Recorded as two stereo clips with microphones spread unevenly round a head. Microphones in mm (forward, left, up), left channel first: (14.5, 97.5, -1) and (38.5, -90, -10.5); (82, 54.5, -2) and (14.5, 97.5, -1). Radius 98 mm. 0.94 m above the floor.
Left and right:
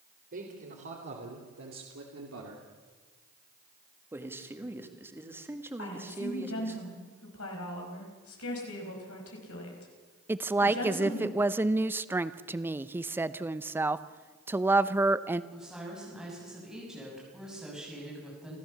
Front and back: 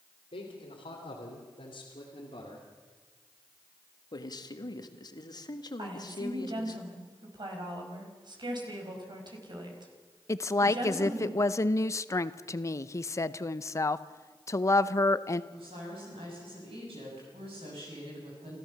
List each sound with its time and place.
0.3 s a man speaking: 45° right, 4 m; by 2.7 s 95° right, 2.5 m
4.1 s a man speaking: 5° right, 1.9 m
5.8 s a woman speaking: 120° left, 5 m
10.3 s a woman speaking: 15° right, 0.7 m
15.5 s a woman speaking: 170° right, 7 m